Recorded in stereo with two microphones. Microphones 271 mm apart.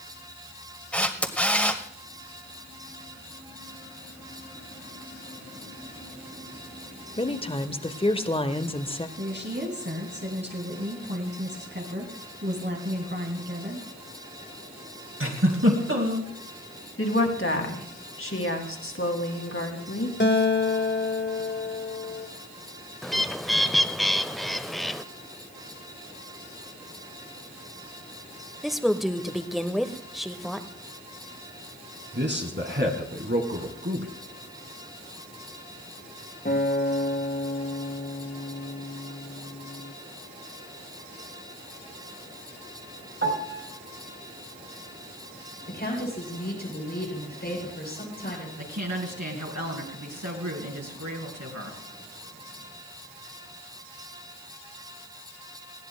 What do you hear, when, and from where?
0.9 s a camera shutter: 5° left (ahead or behind), 1.6 m
7.2 s a woman speaking: 20° left (ahead or behind), 0.9 m
9.2 s a woman speaking: 40° right (ahead or behind), 3 m
15.2 s a giggle: 50° right (ahead or behind), 2.5 m
17.0 s a woman speaking: 50° left (ahead or behind), 2.5 m
20.2 s a guitar: 40° left (ahead or behind), 1.4 m
23.0 s a bird: centre (ahead or behind), 0.6 m
28.6 s a woman speaking: centre (ahead or behind), 1.0 m
32.1 s a man speaking: 40° right (ahead or behind), 3 m
36.5 s a guitar: 35° left (ahead or behind), 7.5 m
43.2 s a piano: 45° right (ahead or behind), 3.5 m
45.7 s a woman speaking: 35° left (ahead or behind), 8.5 m
48.6 s a woman speaking: 70° right (ahead or behind), 4 m